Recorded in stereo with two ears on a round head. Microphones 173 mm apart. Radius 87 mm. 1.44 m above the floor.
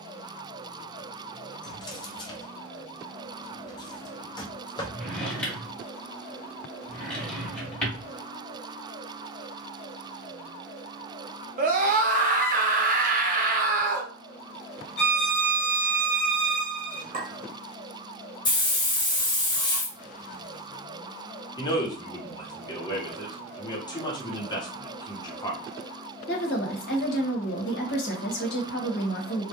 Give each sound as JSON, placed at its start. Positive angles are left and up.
{"t": 1.6, "sound": "a drawer", "side_deg": 25, "distance_m": 0.6}
{"t": 4.9, "sound": "a drawer", "side_deg": 10, "distance_m": 1.5}
{"t": 11.6, "sound": "a scream", "side_deg": -45, "distance_m": 0.7}
{"t": 15.0, "sound": "a violin", "side_deg": 55, "distance_m": 0.9}
{"t": 17.1, "sound": "a clink", "side_deg": -45, "distance_m": 1.3}
{"t": 18.4, "sound": "a hiss", "side_deg": 25, "distance_m": 1.3}
{"t": 21.6, "sound": "a man speaking", "side_deg": 20, "distance_m": 0.9}
{"t": 26.3, "sound": "a woman speaking", "side_deg": 60, "distance_m": 0.9}